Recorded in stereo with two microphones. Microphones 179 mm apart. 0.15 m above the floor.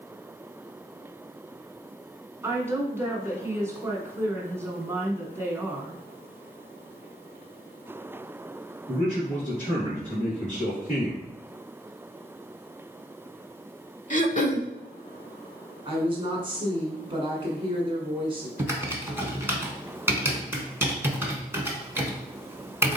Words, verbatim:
I don't doubt that he is quite clear in his own mind that they are. Richard was determined to make himself king. I was not seen, but I could hear their voices.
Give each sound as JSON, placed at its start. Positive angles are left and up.
{"t": 2.4, "sound": "a woman speaking", "side_deg": -15, "distance_m": 1.0}
{"t": 8.9, "sound": "a man speaking", "side_deg": 40, "distance_m": 2.5}
{"t": 14.1, "sound": "throat clearing", "side_deg": 45, "distance_m": 0.6}
{"t": 15.8, "sound": "a woman speaking", "side_deg": -30, "distance_m": 1.3}
{"t": 18.6, "sound": "typing on a keyboard", "side_deg": -15, "distance_m": 1.1}